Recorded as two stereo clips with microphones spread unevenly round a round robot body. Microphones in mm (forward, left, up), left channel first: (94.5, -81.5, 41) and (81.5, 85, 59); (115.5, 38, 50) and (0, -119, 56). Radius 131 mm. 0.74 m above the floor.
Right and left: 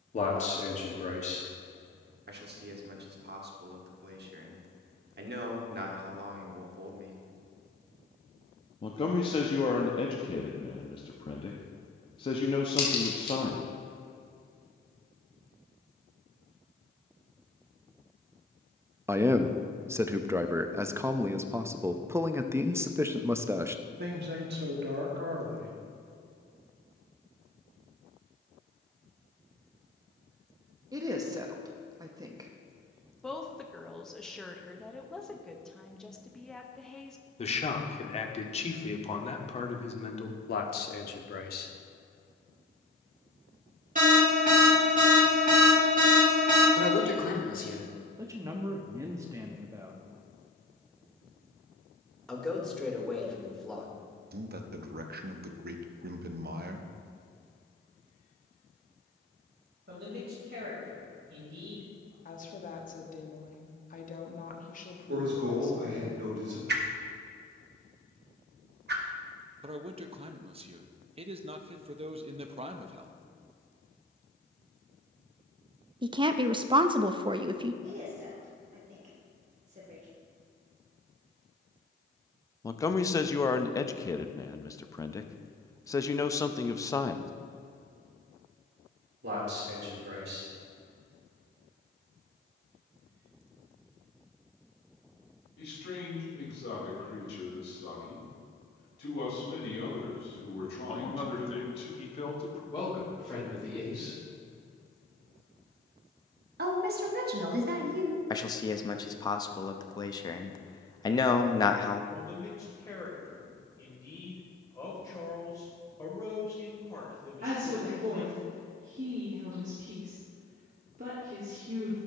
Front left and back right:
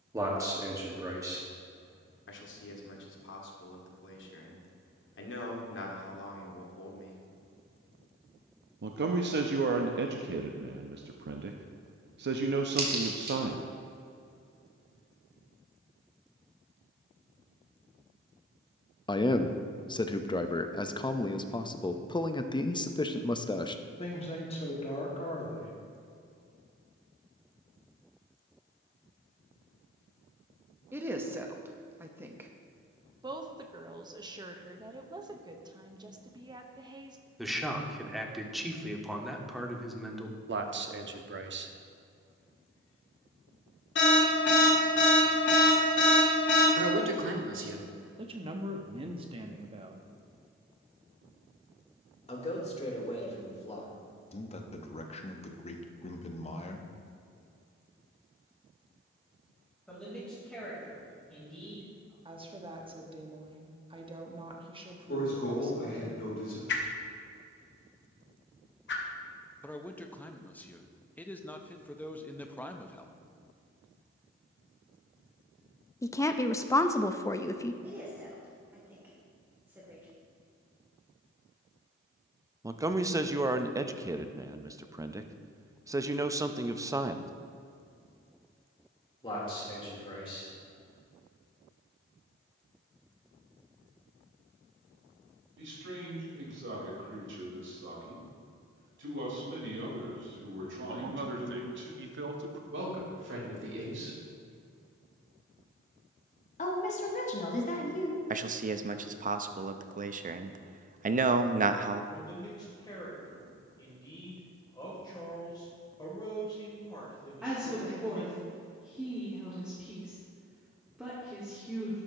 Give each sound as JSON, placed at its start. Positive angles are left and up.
{"t": 0.1, "sound": "a man speaking", "azimuth_deg": -55, "distance_m": 1.5}
{"t": 2.3, "sound": "a man speaking", "azimuth_deg": 75, "distance_m": 1.8}
{"t": 8.8, "sound": "a man speaking", "azimuth_deg": -135, "distance_m": 0.7}
{"t": 12.8, "sound": "a crack", "azimuth_deg": -90, "distance_m": 2.5}
{"t": 19.1, "sound": "a man speaking", "azimuth_deg": 20, "distance_m": 0.8}
{"t": 24.0, "sound": "a man speaking", "azimuth_deg": 110, "distance_m": 1.8}
{"t": 30.9, "sound": "a woman speaking", "azimuth_deg": 160, "distance_m": 0.9}
{"t": 33.2, "sound": "a woman speaking", "azimuth_deg": -150, "distance_m": 1.0}
{"t": 37.4, "sound": "a man speaking", "azimuth_deg": -35, "distance_m": 1.6}
{"t": 40.5, "sound": "a man speaking", "azimuth_deg": -105, "distance_m": 1.2}
{"t": 44.0, "sound": "an alarm", "azimuth_deg": 60, "distance_m": 2.5}
{"t": 46.8, "sound": "a man speaking", "azimuth_deg": -125, "distance_m": 1.6}
{"t": 48.2, "sound": "a man speaking", "azimuth_deg": 170, "distance_m": 0.8}
{"t": 52.3, "sound": "a man speaking", "azimuth_deg": 0, "distance_m": 3.0}
{"t": 54.3, "sound": "a man speaking", "azimuth_deg": 105, "distance_m": 0.9}
{"t": 59.9, "sound": "a man speaking", "azimuth_deg": 140, "distance_m": 3.5}
{"t": 62.2, "sound": "a woman speaking", "azimuth_deg": -65, "distance_m": 1.5}
{"t": 65.1, "sound": "a man speaking", "azimuth_deg": 100, "distance_m": 3.5}
{"t": 66.7, "sound": "a whoosh", "azimuth_deg": 80, "distance_m": 1.3}
{"t": 69.6, "sound": "a man speaking", "azimuth_deg": 125, "distance_m": 0.7}
{"t": 76.0, "sound": "a woman speaking", "azimuth_deg": 90, "distance_m": 0.6}
{"t": 77.8, "sound": "a woman speaking", "azimuth_deg": 150, "distance_m": 2.5}
{"t": 82.6, "sound": "a man speaking", "azimuth_deg": -70, "distance_m": 0.7}
{"t": 89.2, "sound": "a man speaking", "azimuth_deg": 120, "distance_m": 3.0}
{"t": 95.6, "sound": "a man speaking", "azimuth_deg": -110, "distance_m": 4.0}
{"t": 100.9, "sound": "a man speaking", "azimuth_deg": -135, "distance_m": 1.4}
{"t": 102.7, "sound": "a woman speaking", "azimuth_deg": -155, "distance_m": 3.0}
{"t": 106.6, "sound": "a woman speaking", "azimuth_deg": 100, "distance_m": 1.3}
{"t": 108.3, "sound": "a man speaking", "azimuth_deg": -125, "distance_m": 0.7}
{"t": 112.1, "sound": "a man speaking", "azimuth_deg": -15, "distance_m": 3.0}
{"t": 117.4, "sound": "a woman speaking", "azimuth_deg": 150, "distance_m": 1.7}